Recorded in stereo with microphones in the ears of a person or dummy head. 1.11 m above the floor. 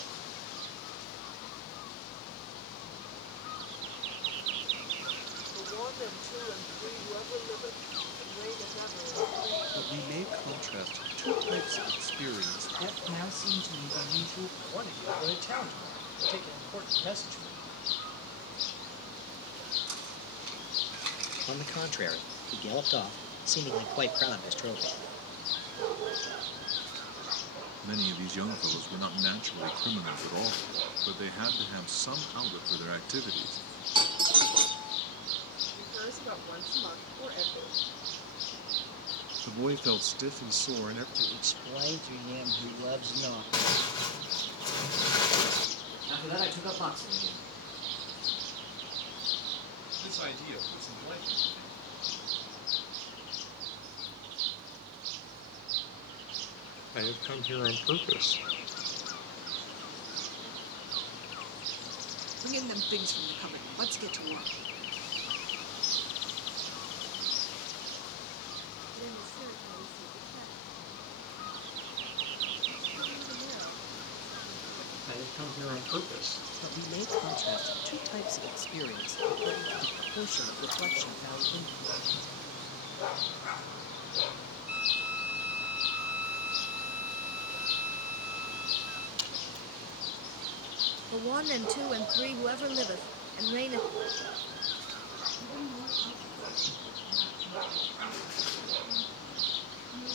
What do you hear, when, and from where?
5.5 s a woman speaking: 5° left (ahead or behind), 5 m
9.8 s a man speaking: 50° right (ahead or behind), 0.5 m
12.8 s a woman speaking: 15° right (ahead or behind), 3.5 m
14.6 s a man speaking: 10° left (ahead or behind), 4.5 m
19.9 s knocking: 75° right (ahead or behind), 3.5 m
21.5 s a man speaking: 40° left (ahead or behind), 0.8 m
27.8 s a man speaking: 65° right (ahead or behind), 0.9 m
34.0 s a doorbell: 25° right (ahead or behind), 0.8 m
35.7 s a woman speaking: 40° right (ahead or behind), 3.5 m
37.5 s a cowbell: 35° right (ahead or behind), 5 m
39.5 s a man speaking: 90° right, 0.8 m
41.1 s a man speaking: 35° right (ahead or behind), 1.0 m
43.5 s tearing paper: 15° left (ahead or behind), 2 m
46.1 s a man speaking: 40° right (ahead or behind), 8.5 m
50.0 s a man speaking: 70° right (ahead or behind), 5.5 m
56.9 s a man speaking: 60° left (ahead or behind), 1.1 m
62.4 s a woman speaking: 85° right, 1.2 m
69.0 s a woman speaking: 70° right (ahead or behind), 1.6 m
75.1 s a man speaking: 30° right (ahead or behind), 8 m
76.6 s a man speaking: 55° left (ahead or behind), 0.7 m
80.7 s a microwave: 60° left (ahead or behind), 1.8 m
84.7 s a violin: 15° right (ahead or behind), 1.5 m
89.2 s a crack: 30° right (ahead or behind), 5.5 m
91.1 s a woman speaking: 40° right (ahead or behind), 0.5 m
95.4 s a woman speaking: 70° right (ahead or behind), 5 m